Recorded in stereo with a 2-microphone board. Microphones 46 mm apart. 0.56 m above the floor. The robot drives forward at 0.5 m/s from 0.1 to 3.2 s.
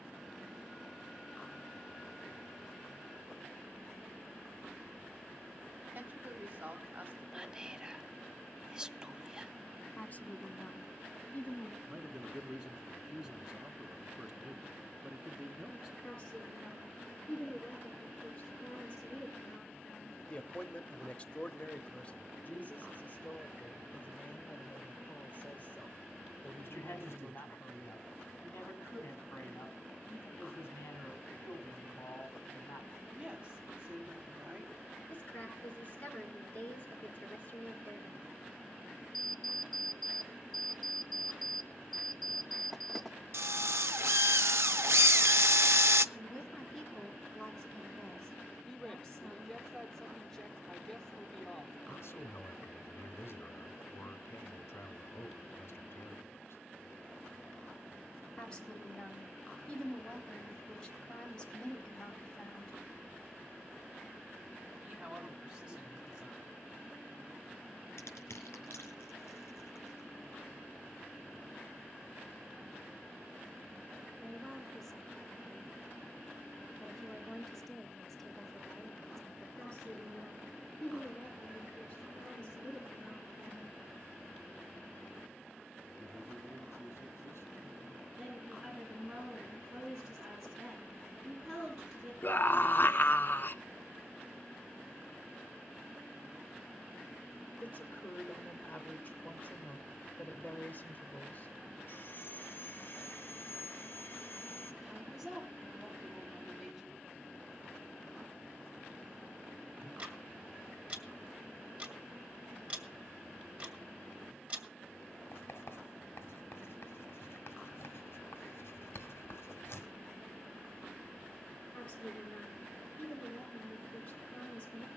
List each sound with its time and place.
6.0 s a woman speaking: 45° right (ahead or behind), 1.6 m
7.3 s whispering: 20° right (ahead or behind), 0.7 m
10.0 s a woman speaking: 35° left (ahead or behind), 0.7 m
11.8 s a man speaking: 15° right (ahead or behind), 1.1 m
16.0 s a woman speaking: 20° left (ahead or behind), 8 m
20.3 s a man speaking: 25° left (ahead or behind), 0.8 m
22.4 s a woman speaking: 40° left (ahead or behind), 1.8 m
26.6 s a man speaking: 60° left (ahead or behind), 5.5 m
33.1 s a woman speaking: 20° right (ahead or behind), 3.5 m
35.1 s a woman speaking: 35° left (ahead or behind), 6.5 m
39.1 s an alarm clock: 5° left (ahead or behind), 0.5 m
43.3 s a drill: 70° right (ahead or behind), 0.5 m
46.1 s a woman speaking: 10° left (ahead or behind), 5 m
48.6 s a man speaking: 10° left (ahead or behind), 1.7 m
51.9 s a man speaking: 65° left (ahead or behind), 2.0 m
58.4 s a woman speaking: 20° left (ahead or behind), 4 m
64.8 s a man speaking: 20° right (ahead or behind), 4.5 m
68.0 s crushing: 70° left (ahead or behind), 4 m
74.2 s a woman speaking: 5° left (ahead or behind), 1.2 m
79.6 s a woman speaking: 20° left (ahead or behind), 7.5 m
86.0 s a man speaking: 70° left (ahead or behind), 5 m
88.2 s a woman speaking: 5° right (ahead or behind), 6 m
92.2 s a scream: 45° left (ahead or behind), 1.3 m
97.6 s a woman speaking: 40° left (ahead or behind), 2 m
101.9 s sawing: 45° left (ahead or behind), 1.3 m
104.8 s a woman speaking: 5° right (ahead or behind), 5.5 m
109.8 s ticking: 25° right (ahead or behind), 2.5 m
115.3 s writing: 60° left (ahead or behind), 2.5 m
121.7 s a woman speaking: 30° left (ahead or behind), 6.5 m